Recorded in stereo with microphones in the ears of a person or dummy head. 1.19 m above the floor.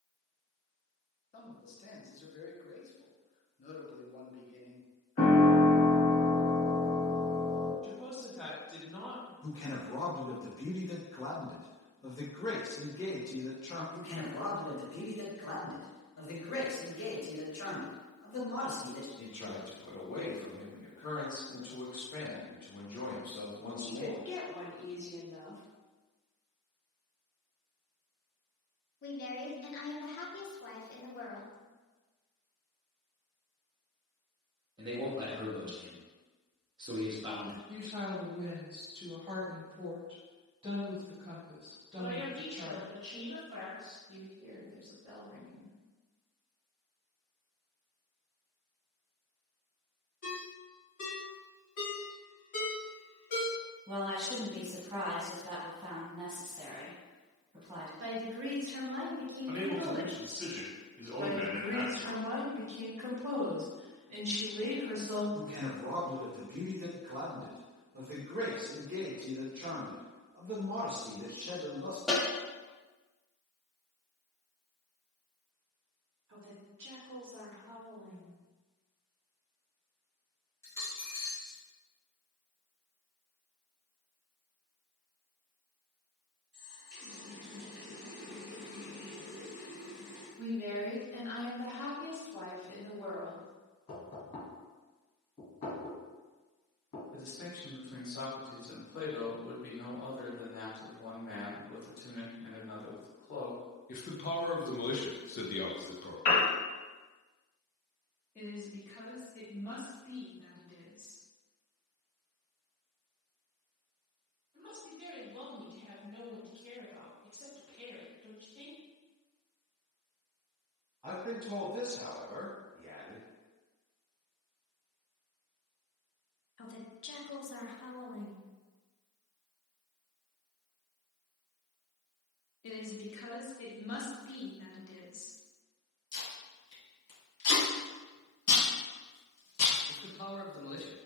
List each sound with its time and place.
1.3 s a man speaking: 40° left (ahead or behind), 0.7 m
5.2 s a piano: 20° left (ahead or behind), 0.8 m
7.8 s a woman speaking: 5° left (ahead or behind), 0.5 m
9.4 s a man speaking: 20° left (ahead or behind), 0.5 m
13.9 s a man speaking: 65° left (ahead or behind), 1.0 m
19.2 s a man speaking: 40° left (ahead or behind), 0.7 m
23.8 s a woman speaking: 20° left (ahead or behind), 0.8 m
29.0 s a woman speaking: 55° left (ahead or behind), 0.7 m
34.8 s a man speaking: 20° right (ahead or behind), 0.6 m
37.7 s a woman speaking: 20° right (ahead or behind), 1.1 m
42.0 s a woman speaking: 35° right (ahead or behind), 0.6 m
44.1 s a woman speaking: 10° right (ahead or behind), 1.1 m
50.2 s a ringtone: 50° left (ahead or behind), 1.1 m
53.9 s a woman speaking: 20° right (ahead or behind), 1.2 m
58.0 s a woman speaking: 55° right (ahead or behind), 0.7 m
59.5 s a man speaking: 20° right (ahead or behind), 1.1 m
61.2 s a woman speaking: 40° right (ahead or behind), 0.9 m
65.3 s a man speaking: 40° right (ahead or behind), 0.8 m
72.1 s a snare drum: 5° left (ahead or behind), 0.7 m
76.3 s a woman speaking: 65° right (ahead or behind), 0.7 m
80.6 s a dropped coin: 15° left (ahead or behind), 0.8 m
86.5 s a running tap: 60° right (ahead or behind), 1.1 m
90.4 s a woman speaking: 15° left (ahead or behind), 1.0 m
93.9 s knocking: 30° left (ahead or behind), 1.3 m
97.1 s a man speaking: 70° left (ahead or behind), 1.1 m
103.9 s a man speaking: 40° left (ahead or behind), 0.5 m
106.2 s a piano: 50° left (ahead or behind), 1.3 m
108.3 s a woman speaking: 10° left (ahead or behind), 0.7 m
114.5 s a woman speaking: 25° right (ahead or behind), 1.1 m
121.0 s a man speaking: 15° right (ahead or behind), 1.2 m
126.6 s a woman speaking: 55° left (ahead or behind), 0.6 m
132.6 s a woman speaking: 65° left (ahead or behind), 0.6 m
136.1 s tape being pulled: 25° left (ahead or behind), 1.3 m
139.9 s a man speaking: 40° left (ahead or behind), 0.5 m